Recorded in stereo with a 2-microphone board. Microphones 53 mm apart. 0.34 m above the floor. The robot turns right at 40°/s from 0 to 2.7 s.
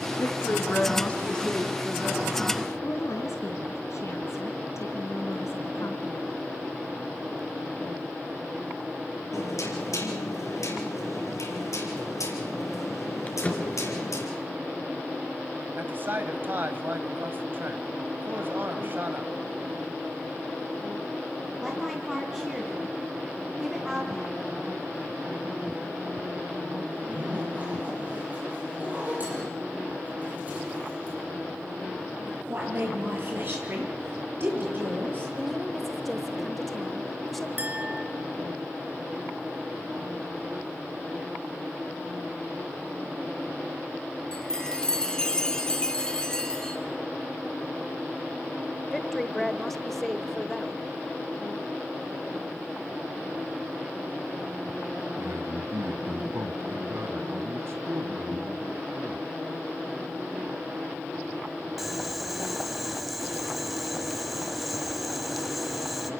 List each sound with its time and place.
0.2 s a woman speaking: 120° left, 3.5 m; by 2.4 s 150° right, 3.5 m
2.8 s a woman speaking: 70° left (ahead or behind), 4 m
9.3 s knocking: 85° left, 5 m
13.3 s a drawer: 25° left (ahead or behind), 2.5 m
15.8 s a man speaking: 40° right (ahead or behind), 1.8 m
21.6 s a woman speaking: 10° right (ahead or behind), 3 m
26.9 s a zipper: 30° right (ahead or behind), 8 m
32.3 s a woman speaking: 40° right (ahead or behind), 8.5 m
35.4 s a woman speaking: 5° left (ahead or behind), 1.3 m
37.6 s a clink: 35° right (ahead or behind), 3 m
44.3 s a chime: 15° left (ahead or behind), 2.5 m
48.9 s a woman speaking: 5° left (ahead or behind), 0.9 m
55.2 s a man speaking: 50° right (ahead or behind), 3 m
61.8 s boiling: centre (ahead or behind), 1.3 m